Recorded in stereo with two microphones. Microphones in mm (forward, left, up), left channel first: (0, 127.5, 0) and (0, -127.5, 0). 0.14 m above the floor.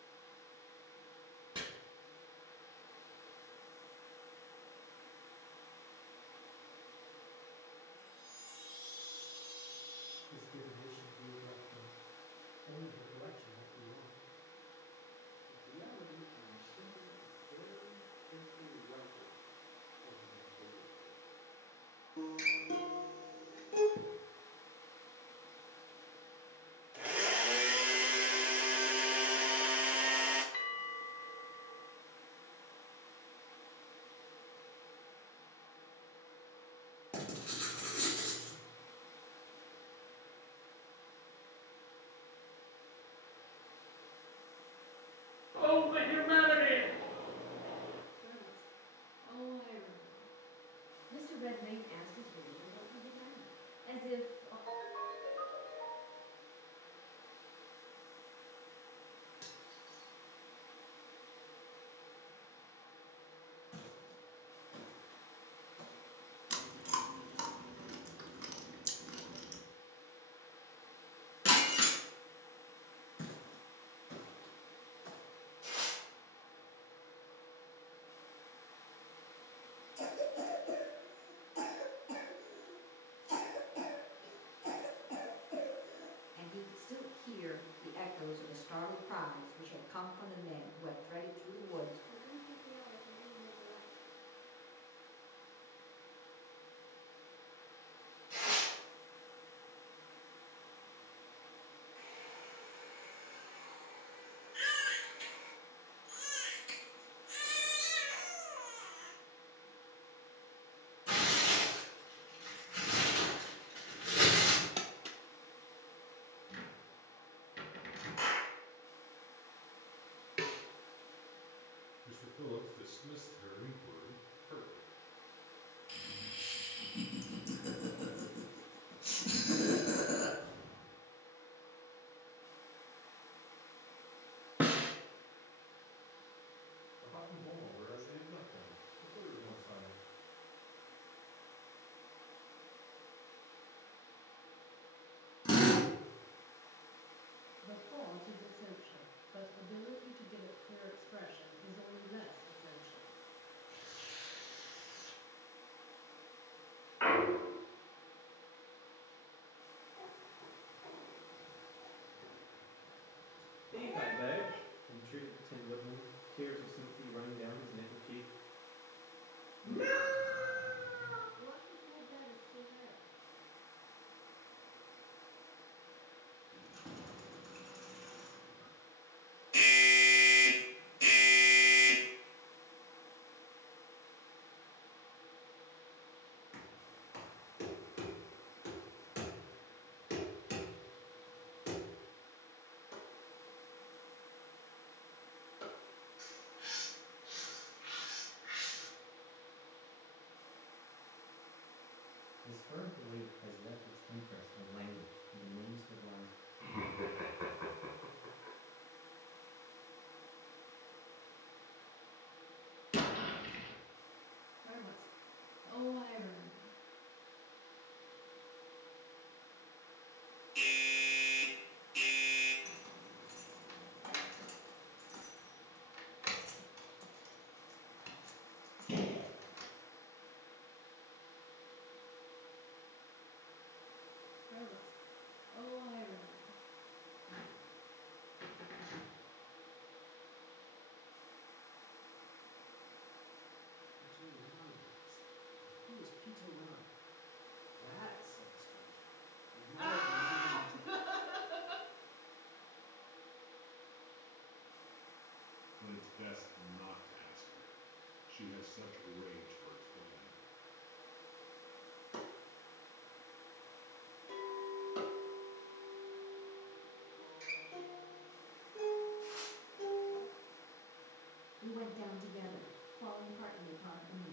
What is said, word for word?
Just give addition to your breath to only the direction that you want. Reality can seem very carefully routed over your daily life. Oh, the humanity! Right. Oh, I remember. Mister Redmayne asked his visitor what he was at, as if... and he could still hear the echoes of the startled cries which had come from the men who had threaded through the woods so unpatriotic and immobilized. Mister Phillips dismissed her inquiry curtly. The happened blown over as they had left them. The footer was more silent. The font is essential, but ability to give it clear expression is only less essential. Tea time, babe, entreated the Tin Woodman, tears of sympathy running down his naked cheek. No! Lucky poor bed is still there. This firm belief has left its interest and language to the names of one's whereabouts. Oh, I remember. Whereabouts. Oh, I remember. Peter Robbins. Who is Peter Robbins? That's a stranger. He's more ah! than But it's best not to ask her. She has such rage for explaining. We went down together, falling apart in the apartment immediately.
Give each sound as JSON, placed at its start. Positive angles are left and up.
{"t": 1.6, "sound": "chopping", "side_deg": -20, "distance_m": 0.9}
{"t": 8.0, "sound": "a chime", "side_deg": -10, "distance_m": 1.8}
{"t": 10.3, "sound": "a man speaking", "side_deg": 50, "distance_m": 2.0}
{"t": 15.5, "sound": "a man speaking", "side_deg": 40, "distance_m": 1.9}
{"t": 22.2, "sound": "a guitar", "side_deg": 30, "distance_m": 0.7}
{"t": 24.0, "sound": "a thud", "side_deg": 50, "distance_m": 0.7}
{"t": 26.9, "sound": "a blender", "side_deg": -5, "distance_m": 0.5}
{"t": 30.5, "sound": "a bell", "side_deg": 65, "distance_m": 0.6}
{"t": 37.1, "sound": "writing", "side_deg": 5, "distance_m": 1.5}
{"t": 45.5, "sound": "a shout", "side_deg": 50, "distance_m": 1.9}
{"t": 48.2, "sound": "a woman speaking", "side_deg": 20, "distance_m": 2.0}
{"t": 51.1, "sound": "a woman speaking", "side_deg": 20, "distance_m": 1.8}
{"t": 54.7, "sound": "a ringtone", "side_deg": 40, "distance_m": 1.2}
{"t": 59.4, "sound": "cutlery clinking", "side_deg": 60, "distance_m": 1.1}
{"t": 63.7, "sound": "footsteps", "side_deg": 25, "distance_m": 1.5}
{"t": 66.5, "sound": "chewing", "side_deg": -60, "distance_m": 0.6}
{"t": 71.5, "sound": "breaking glass", "side_deg": 70, "distance_m": 0.8}
{"t": 73.2, "sound": "footsteps", "side_deg": 50, "distance_m": 0.6}
{"t": 75.6, "sound": "tearing paper", "side_deg": 25, "distance_m": 1.7}
{"t": 80.0, "sound": "a cough", "side_deg": 25, "distance_m": 1.3}
{"t": 86.3, "sound": "a woman speaking", "side_deg": 5, "distance_m": 1.3}
{"t": 92.1, "sound": "a woman speaking", "side_deg": 5, "distance_m": 1.5}
{"t": 98.3, "sound": "tearing paper", "side_deg": 30, "distance_m": 2.0}
{"t": 102.0, "sound": "a hair dryer", "side_deg": -20, "distance_m": 1.1}
{"t": 104.5, "sound": "a baby crying", "side_deg": 55, "distance_m": 1.4}
{"t": 111.1, "sound": "tearing paper", "side_deg": 65, "distance_m": 1.9}
{"t": 114.8, "sound": "crumpling", "side_deg": -25, "distance_m": 0.6}
{"t": 116.5, "sound": "a cupboard door", "side_deg": -40, "distance_m": 1.1}
{"t": 118.2, "sound": "a clap", "side_deg": 10, "distance_m": 0.9}
{"t": 120.4, "sound": "a snare drum", "side_deg": -40, "distance_m": 0.5}
{"t": 122.0, "sound": "a man speaking", "side_deg": -20, "distance_m": 1.6}
{"t": 125.9, "sound": "laughter", "side_deg": 20, "distance_m": 1.1}
{"t": 130.4, "sound": "an explosion", "side_deg": 65, "distance_m": 2.5}
{"t": 134.6, "sound": "a snare drum", "side_deg": -5, "distance_m": 0.5}
{"t": 137.0, "sound": "a man speaking", "side_deg": 15, "distance_m": 1.6}
{"t": 145.4, "sound": "a drill", "side_deg": 20, "distance_m": 1.1}
{"t": 147.6, "sound": "a woman speaking", "side_deg": 10, "distance_m": 1.0}
{"t": 153.7, "sound": "tearing paper", "side_deg": 40, "distance_m": 1.8}
{"t": 157.0, "sound": "a clunk", "side_deg": 10, "distance_m": 0.5}
{"t": 159.9, "sound": "a cat meowing", "side_deg": 20, "distance_m": 2.0}
{"t": 163.7, "sound": "a man speaking", "side_deg": 35, "distance_m": 1.6}
{"t": 169.6, "sound": "a scream", "side_deg": 45, "distance_m": 2.5}
{"t": 171.4, "sound": "a woman speaking", "side_deg": -20, "distance_m": 1.4}
{"t": 176.5, "sound": "keys jangling", "side_deg": 0, "distance_m": 0.8}
{"t": 179.5, "sound": "an alarm", "side_deg": -10, "distance_m": 1.1}
{"t": 186.5, "sound": "knocking", "side_deg": 45, "distance_m": 1.5}
{"t": 192.9, "sound": "chopping", "side_deg": 50, "distance_m": 2.5}
{"t": 196.2, "sound": "a bird", "side_deg": 15, "distance_m": 1.8}
{"t": 202.4, "sound": "a man speaking", "side_deg": 30, "distance_m": 2.0}
{"t": 206.6, "sound": "laughter", "side_deg": -10, "distance_m": 1.6}
{"t": 212.9, "sound": "an explosion", "side_deg": 35, "distance_m": 0.7}
{"t": 214.6, "sound": "a woman speaking", "side_deg": 30, "distance_m": 1.4}
{"t": 220.6, "sound": "an alarm", "side_deg": 0, "distance_m": 0.7}
{"t": 222.7, "sound": "keys jangling", "side_deg": -10, "distance_m": 0.9}
{"t": 228.9, "sound": "a gunshot", "side_deg": 35, "distance_m": 1.3}
{"t": 234.5, "sound": "a woman speaking", "side_deg": 40, "distance_m": 1.9}
{"t": 237.3, "sound": "a cupboard door", "side_deg": 55, "distance_m": 1.4}
{"t": 244.0, "sound": "a man speaking", "side_deg": 15, "distance_m": 1.2}
{"t": 249.8, "sound": "laughter", "side_deg": -10, "distance_m": 1.4}
{"t": 255.8, "sound": "a man speaking", "side_deg": -25, "distance_m": 1.3}
{"t": 262.1, "sound": "chopping", "side_deg": 65, "distance_m": 2.5}
{"t": 264.3, "sound": "a clink", "side_deg": 50, "distance_m": 2.0}
{"t": 267.2, "sound": "a guitar", "side_deg": 35, "distance_m": 2.5}
{"t": 269.2, "sound": "tearing paper", "side_deg": 65, "distance_m": 2.5}
{"t": 271.6, "sound": "a woman speaking", "side_deg": 25, "distance_m": 1.2}